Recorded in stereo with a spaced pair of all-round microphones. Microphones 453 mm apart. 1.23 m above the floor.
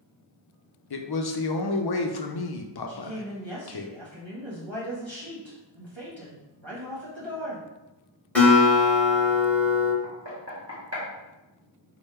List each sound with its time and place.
0.9 s a man speaking: 55° left (ahead or behind), 0.5 m
2.9 s a woman speaking: 65° right (ahead or behind), 1.0 m
8.3 s a guitar: 5° left (ahead or behind), 1.7 m
10.0 s knocking: 30° right (ahead or behind), 1.3 m